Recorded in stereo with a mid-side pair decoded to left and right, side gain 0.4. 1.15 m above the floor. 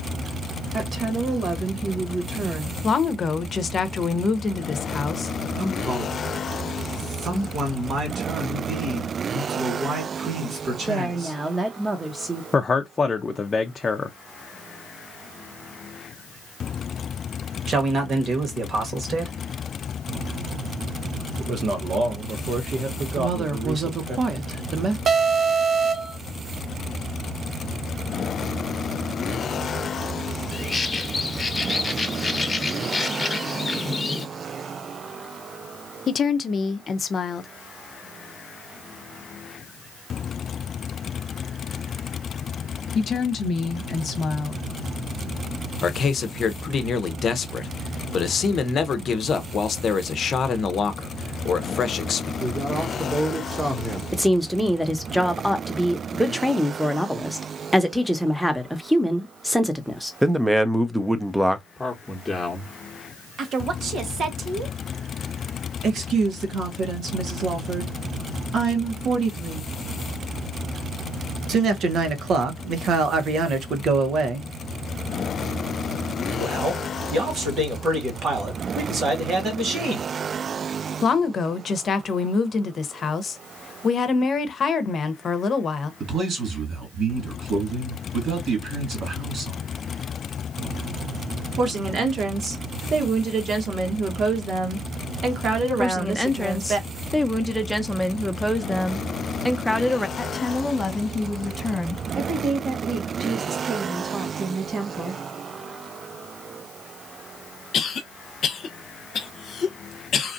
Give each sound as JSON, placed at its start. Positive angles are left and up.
{"t": 0.7, "sound": "a woman speaking", "azimuth_deg": -50, "distance_m": 1.4}
{"t": 2.8, "sound": "a woman speaking", "azimuth_deg": 45, "distance_m": 0.7}
{"t": 5.5, "sound": "a man speaking", "azimuth_deg": -60, "distance_m": 1.9}
{"t": 10.9, "sound": "a woman speaking", "azimuth_deg": -25, "distance_m": 0.8}
{"t": 12.5, "sound": "a man speaking", "azimuth_deg": 30, "distance_m": 0.5}
{"t": 17.7, "sound": "a man speaking", "azimuth_deg": -55, "distance_m": 1.5}
{"t": 21.4, "sound": "a man speaking", "azimuth_deg": -60, "distance_m": 1.1}
{"t": 23.2, "sound": "a woman speaking", "azimuth_deg": -55, "distance_m": 1.0}
{"t": 25.1, "sound": "an alarm", "azimuth_deg": -55, "distance_m": 0.6}
{"t": 30.5, "sound": "a bird", "azimuth_deg": 25, "distance_m": 0.9}
{"t": 36.1, "sound": "a woman speaking", "azimuth_deg": 50, "distance_m": 0.5}
{"t": 43.0, "sound": "a woman speaking", "azimuth_deg": 55, "distance_m": 0.9}
{"t": 45.8, "sound": "a man speaking", "azimuth_deg": 55, "distance_m": 0.6}
{"t": 52.4, "sound": "a man speaking", "azimuth_deg": -30, "distance_m": 1.0}
{"t": 54.1, "sound": "a woman speaking", "azimuth_deg": -5, "distance_m": 0.9}
{"t": 60.2, "sound": "a man speaking", "azimuth_deg": -10, "distance_m": 0.6}
{"t": 61.8, "sound": "a man speaking", "azimuth_deg": 20, "distance_m": 0.9}
{"t": 63.4, "sound": "a woman speaking", "azimuth_deg": -65, "distance_m": 0.9}
{"t": 65.8, "sound": "a woman speaking", "azimuth_deg": -70, "distance_m": 1.1}
{"t": 71.5, "sound": "a man speaking", "azimuth_deg": -70, "distance_m": 0.7}
{"t": 76.3, "sound": "a man speaking", "azimuth_deg": -60, "distance_m": 1.8}
{"t": 81.0, "sound": "a woman speaking", "azimuth_deg": 50, "distance_m": 0.8}
{"t": 86.0, "sound": "a man speaking", "azimuth_deg": -60, "distance_m": 2.0}
{"t": 91.6, "sound": "a woman speaking", "azimuth_deg": -60, "distance_m": 1.3}
{"t": 95.8, "sound": "a woman speaking", "azimuth_deg": 5, "distance_m": 0.8}
{"t": 100.2, "sound": "a woman speaking", "azimuth_deg": 25, "distance_m": 1.3}
{"t": 102.2, "sound": "a woman speaking", "azimuth_deg": -55, "distance_m": 1.6}
{"t": 107.7, "sound": "a cough", "azimuth_deg": 65, "distance_m": 0.8}